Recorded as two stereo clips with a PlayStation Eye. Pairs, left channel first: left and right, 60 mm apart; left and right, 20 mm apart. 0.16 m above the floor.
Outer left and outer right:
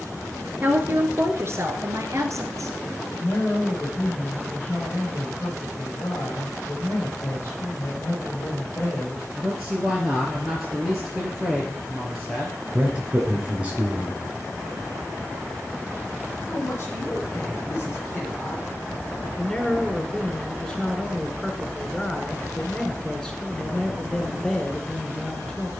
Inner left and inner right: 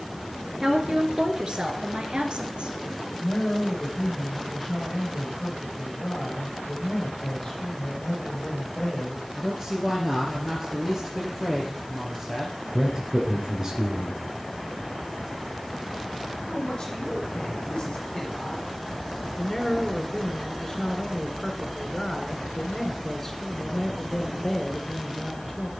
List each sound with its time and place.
0.6 s a woman speaking: 35° right (ahead or behind), 2 m; by 2.8 s 60° right (ahead or behind), 2.5 m
3.1 s a man speaking: 45° left (ahead or behind), 5.5 m
9.3 s a man speaking: 5° right (ahead or behind), 2.5 m
12.7 s a man speaking: 25° right (ahead or behind), 2.5 m
16.5 s a man speaking: 40° left (ahead or behind), 5 m
19.4 s a man speaking: 5° left (ahead or behind), 1.7 m